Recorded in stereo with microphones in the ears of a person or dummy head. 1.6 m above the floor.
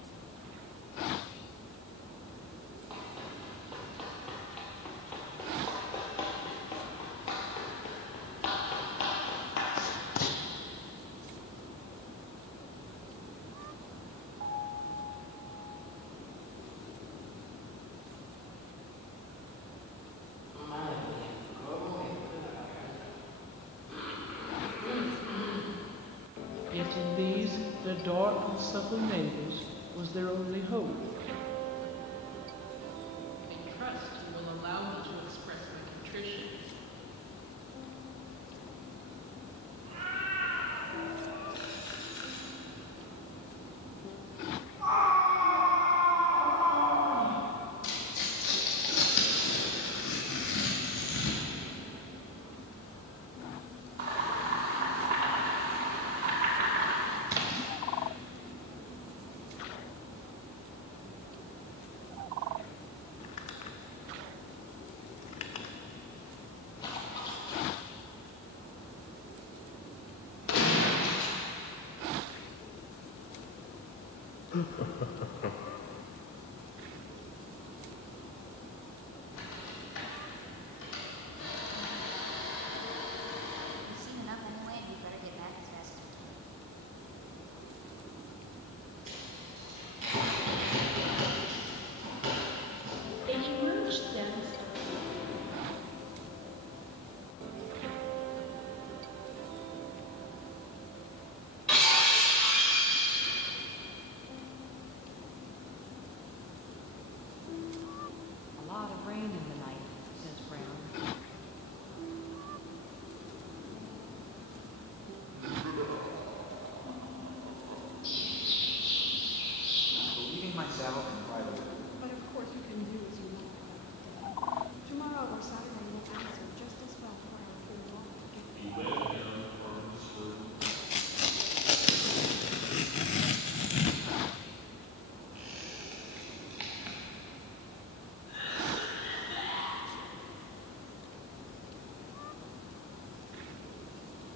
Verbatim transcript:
Yet in these, the dark and subtle neighbors, was their only hope. I trust you will allow me to express my contrition. Myself in private. But of course you can do as you like. Tomorrow or Saturday will answer just as well for our curiosity. He led down arms for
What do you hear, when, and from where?
2.9 s running footsteps: 5° right (ahead or behind), 3.5 m; by 10.0 s 55° left (ahead or behind), 2.5 m
9.8 s writing: 50° left (ahead or behind), 0.7 m
14.4 s a piano: 55° right (ahead or behind), 1.7 m
20.5 s a cough: 5° left (ahead or behind), 4 m
26.7 s a woman speaking: 10° right (ahead or behind), 1.1 m
33.5 s a woman speaking: 65° right (ahead or behind), 1.7 m
39.8 s a cat meowing: 35° right (ahead or behind), 1.8 m
41.5 s a camera shutter: 25° left (ahead or behind), 0.8 m
44.8 s a scream: 15° right (ahead or behind), 3 m
47.8 s tearing paper: 65° left (ahead or behind), 1.8 m
54.0 s boiling: 50° right (ahead or behind), 2.5 m
57.3 s a splash: 20° right (ahead or behind), 1.4 m
63.2 s crumpling: 40° left (ahead or behind), 0.6 m
66.8 s a zipper: 20° left (ahead or behind), 1.8 m
70.5 s a gunshot: 70° left (ahead or behind), 1.8 m
74.5 s laughter: 45° left (ahead or behind), 0.5 m
79.4 s a squeak: 75° left (ahead or behind), 4 m
83.8 s a woman speaking: 65° right (ahead or behind), 1.1 m
89.1 s a rattle: 45° right (ahead or behind), 4 m
93.3 s a woman speaking: 30° right (ahead or behind), 1.5 m
94.8 s an explosion: centre (ahead or behind), 2 m
101.7 s breaking glass: 5° left (ahead or behind), 4.5 m
108.6 s a woman speaking: 10° left (ahead or behind), 0.9 m
115.3 s laughter: 80° right, 1.7 m
118.0 s a bird: 35° left (ahead or behind), 4.5 m
120.2 s a man speaking: 15° left (ahead or behind), 1.8 m
121.9 s a woman speaking: 40° left (ahead or behind), 1.0 m
128.5 s a man speaking: 50° right (ahead or behind), 4.5 m
130.6 s tearing paper: 35° left (ahead or behind), 0.6 m
135.3 s a squeak: 5° right (ahead or behind), 1.4 m
138.3 s a cough: 45° left (ahead or behind), 4.5 m